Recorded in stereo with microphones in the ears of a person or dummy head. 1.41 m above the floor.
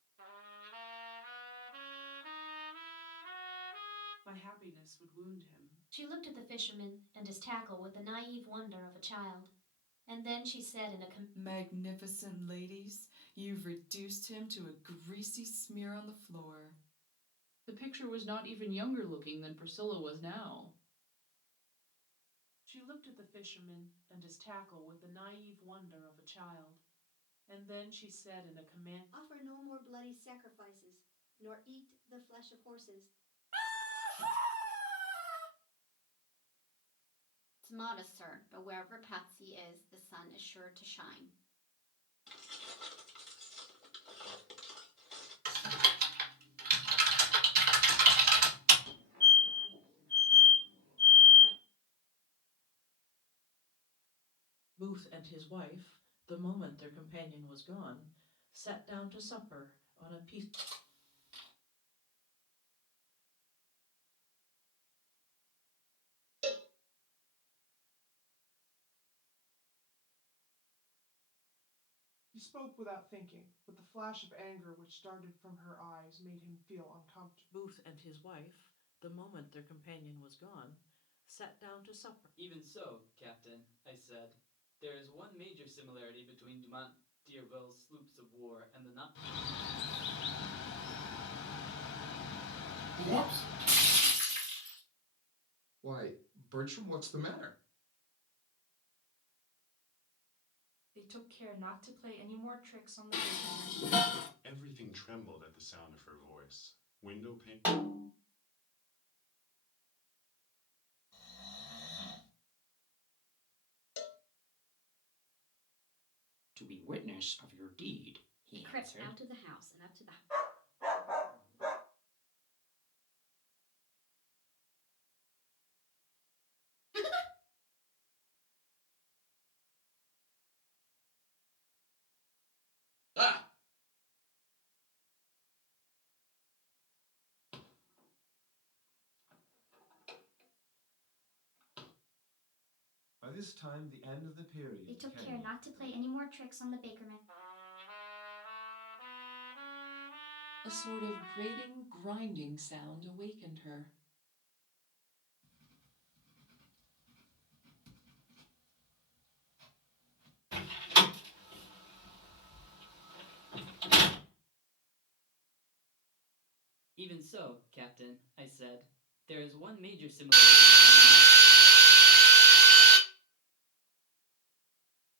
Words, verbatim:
My happiness would wound him. She looked at the fisherman and his tackle with the naive wonder of a child. And then she said in a com- Magnificent ladies, you've reduced him to a greasy smear on the floor. The picture was not even younger looking than Priscilla was now. She looked at the fisherman and his tackle with the naive wonder of a child. And then she said in a command, Offer no more bloody sacrifices, nor eat the flesh of horses. It's modest, sir, but wherever Patsy is, the sun is sure to shine. Booth and his wife, the moment their companion was gone, sat down to supper on a piece. He spoke without thinking, but the flash of anger which started from her eyes made him feel uncomfortable. Booth and his wife, the moment their companion was gone, sat down to supper. Even so, Captain, I said, there is one major similarity between Dumont d'Urville's sloops of war and the not. Whoops! Why, Bertram, what's the matter? They took care not to play any more tricks on the prisoner. Everything trembled at the sound of her voice. Window pane. To be witness of your deed, he, he crept answered. Out of the house and up to the house. Ah! By this time, the end of the period. They took care not to play any more tricks on the bakerman. A sort of grating, grinding sound awakened her. Even so, Captain, I said, there is one major similarity between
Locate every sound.
0.2 s a trumpet: 50° right (ahead or behind), 0.8 m
4.2 s a woman speaking: 15° right (ahead or behind), 1.8 m
5.9 s a woman speaking: 45° right (ahead or behind), 1.6 m
11.3 s a woman speaking: 10° right (ahead or behind), 1.2 m
17.7 s a woman speaking: 15° right (ahead or behind), 1.2 m
22.7 s a woman speaking: 15° right (ahead or behind), 0.9 m
29.1 s a woman speaking: 25° right (ahead or behind), 1.7 m
33.5 s laughter: 45° right (ahead or behind), 0.7 m
37.6 s a woman speaking: 10° left (ahead or behind), 1.6 m
42.3 s keys jangling: centre (ahead or behind), 1.6 m
45.5 s typing on a keyboard: 50° right (ahead or behind), 0.8 m
48.9 s a fire alarm: 45° right (ahead or behind), 1.1 m
54.8 s a woman speaking: 25° right (ahead or behind), 2 m
60.5 s cutlery clinking: 30° right (ahead or behind), 1.8 m
66.4 s a cowbell: 35° right (ahead or behind), 1.1 m
72.3 s a woman speaking: 10° right (ahead or behind), 0.9 m
77.5 s a woman speaking: 45° left (ahead or behind), 0.6 m
82.4 s a man speaking: 10° right (ahead or behind), 1.6 m
89.2 s a bird: 60° left (ahead or behind), 0.7 m
93.0 s breaking glass: 35° right (ahead or behind), 0.9 m
95.8 s a man speaking: 65° right (ahead or behind), 1.0 m
101.0 s a woman speaking: 50° right (ahead or behind), 1.0 m
103.1 s dishes clattering: 45° left (ahead or behind), 0.6 m
104.4 s a man speaking: 5° left (ahead or behind), 1.4 m
107.7 s a snare drum: 10° right (ahead or behind), 1.1 m
111.1 s snoring: 15° left (ahead or behind), 1.5 m
114.0 s a cowbell: 55° left (ahead or behind), 0.5 m
116.6 s a woman speaking: 35° right (ahead or behind), 1.0 m
118.5 s a woman speaking: 65° right (ahead or behind), 0.9 m
120.3 s a dog barking: 5° right (ahead or behind), 2 m
126.9 s a giggle: centre (ahead or behind), 1.9 m
133.2 s a shout: 40° right (ahead or behind), 1.5 m
137.5 s a rattle: 5° right (ahead or behind), 0.8 m
143.2 s a man speaking: 80° right, 1.1 m
144.9 s a woman speaking: 50° right (ahead or behind), 0.7 m
147.3 s a trumpet: 40° right (ahead or behind), 1.3 m
150.6 s a woman speaking: 40° right (ahead or behind), 1.8 m
155.4 s writing: 50° right (ahead or behind), 1.4 m
160.5 s a door slam: 25° right (ahead or behind), 2.0 m
167.0 s a man speaking: 40° right (ahead or behind), 0.7 m
170.3 s a drill: 50° right (ahead or behind), 0.9 m